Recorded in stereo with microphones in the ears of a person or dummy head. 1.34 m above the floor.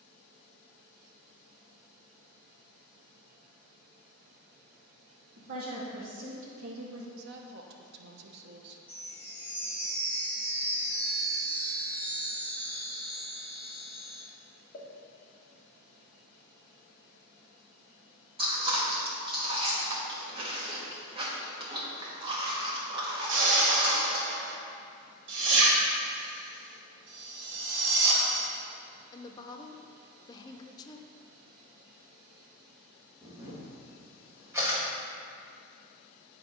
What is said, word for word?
Pleasure of pursuit faded with... Was that hot tomato sauce? And the bottle? The handkerchief?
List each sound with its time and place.
5.4 s a woman speaking: 55° right (ahead or behind), 2 m; by 7.1 s 75° right (ahead or behind), 1.3 m
7.2 s a woman speaking: 60° right (ahead or behind), 0.9 m
8.9 s a chime: 10° left (ahead or behind), 2.5 m
14.7 s a pop: 30° left (ahead or behind), 1.5 m
18.4 s chewing: 30° right (ahead or behind), 1.3 m
23.3 s a whoosh: 70° right (ahead or behind), 2 m
29.1 s a woman speaking: 25° left (ahead or behind), 0.5 m
33.2 s a camera shutter: 15° right (ahead or behind), 1.8 m